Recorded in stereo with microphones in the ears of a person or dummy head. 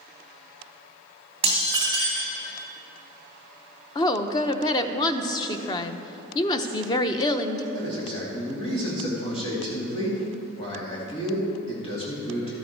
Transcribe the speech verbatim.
"Oh, go to bed at once," she cried. "You must be very ill indeed." "That's exactly the reason," said Planchet timidly, "why I feel it does me good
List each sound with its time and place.
1.4 s dishes clattering: 35° right (ahead or behind), 1.9 m
4.0 s a woman speaking: 25° left (ahead or behind), 0.6 m
7.7 s a man speaking: 35° left (ahead or behind), 3 m